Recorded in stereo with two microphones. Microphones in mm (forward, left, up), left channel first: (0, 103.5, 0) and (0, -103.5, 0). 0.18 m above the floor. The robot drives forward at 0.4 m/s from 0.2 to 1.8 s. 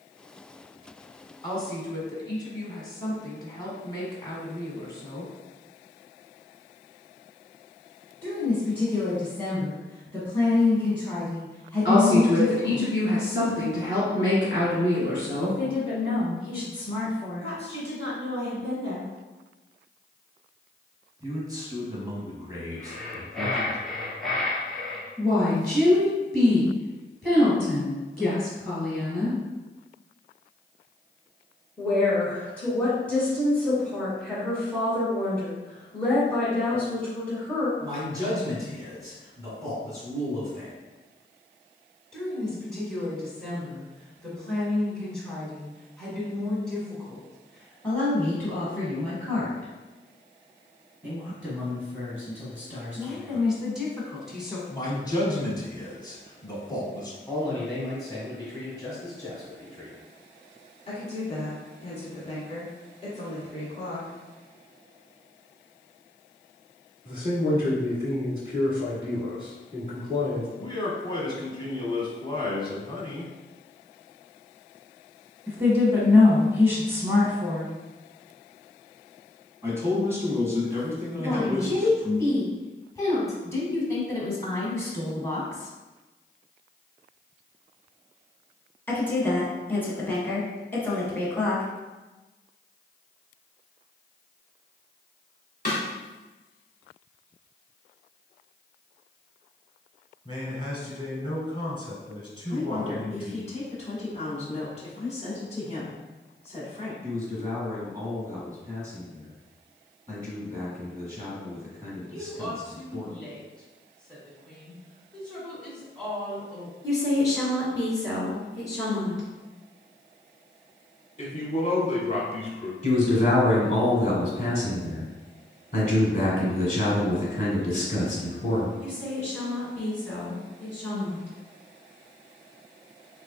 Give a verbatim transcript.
I'll see to it that each of you has something to help make out a meal or so. During this particular December, the planning and contriving had I'll see to it that each of you has something to help make out a meal or so. If they did but know, he should smart for it. Perhaps you did not know I had been there. You had stood among the graves. Why, Jimmy B. Pendleton, gasped Pollyanna. Where, to what distance apart had her father wandered, led by doubts which were to her? My judgment is the faultless rule of things. During this particular December, the planning and contriving had been more difficult. Allow me to offer you my card. They walked among the firs until the stars came. Why then is the difficulty so... My judgment is the faultless... Only they might say would be treated just as Jess would be treated. I can do that, answered the banker. It's only three o'clock. The same winter the Athenians purified Delos, in compliance. We are quite as congenial as flies and honey. If they did but know, he should smart for it. I told Mister Wilson everything I had wished from... B. Pendleton, didn't you think that it was I who stole the box? I could do that, answered the banker. It's only three o'clock. Man has today no concept that is too I wonder if he'd take the twenty pound note if I sent it to him, said Frank. He was devouring all that was passing here. I drew back into the chapel with a kind of disgust. You are too late, said the queen. The trouble is all over. You say it shall not be so. It shall not. If you will only drop these fruits. He was devouring all that was passing there. I drew back into the chapel with a kind of disgust and horror. You say it shall not be so. It shall not.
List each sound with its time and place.
1.4 s a woman speaking: 20° left (ahead or behind), 1.1 m
8.2 s a woman speaking: 10° left (ahead or behind), 1.1 m
11.8 s a woman speaking: 60° left (ahead or behind), 1.8 m
15.4 s a woman speaking: 20° left (ahead or behind), 1.9 m
17.4 s a woman speaking: 30° left (ahead or behind), 1.4 m
21.2 s a man speaking: 15° right (ahead or behind), 1.0 m
22.8 s breathing: centre (ahead or behind), 1.0 m
25.2 s a woman speaking: centre (ahead or behind), 1.7 m
31.8 s a woman speaking: 5° left (ahead or behind), 1.6 m
37.8 s a man speaking: 15° right (ahead or behind), 1.7 m
42.1 s a woman speaking: 5° left (ahead or behind), 1.9 m
47.8 s a woman speaking: 10° left (ahead or behind), 1.0 m
51.0 s a man speaking: centre (ahead or behind), 1.8 m
53.0 s a woman speaking: centre (ahead or behind), 1.1 m
54.7 s a man speaking: 20° left (ahead or behind), 1.0 m
57.3 s a man speaking: 20° left (ahead or behind), 1.6 m
60.9 s a woman speaking: 30° left (ahead or behind), 1.1 m
67.0 s a man speaking: 25° left (ahead or behind), 1.9 m
70.6 s a man speaking: 25° left (ahead or behind), 1.1 m
75.5 s a woman speaking: 10° right (ahead or behind), 1.0 m
79.6 s a man speaking: 15° right (ahead or behind), 1.1 m
81.2 s a woman speaking: 15° left (ahead or behind), 1.5 m
83.4 s a woman speaking: 15° left (ahead or behind), 1.0 m
88.9 s a woman speaking: 10° left (ahead or behind), 1.2 m
95.7 s a snare drum: 40° left (ahead or behind), 1.6 m
100.2 s a man speaking: 25° left (ahead or behind), 1.2 m
102.5 s a woman speaking: 35° left (ahead or behind), 1.7 m
107.0 s a man speaking: 15° right (ahead or behind), 1.3 m
112.1 s a woman speaking: 5° left (ahead or behind), 1.8 m
116.8 s a woman speaking: 15° left (ahead or behind), 1.9 m
121.2 s a woman speaking: 35° left (ahead or behind), 1.2 m
122.8 s a man speaking: 35° left (ahead or behind), 1.5 m
128.8 s a woman speaking: 10° left (ahead or behind), 2.0 m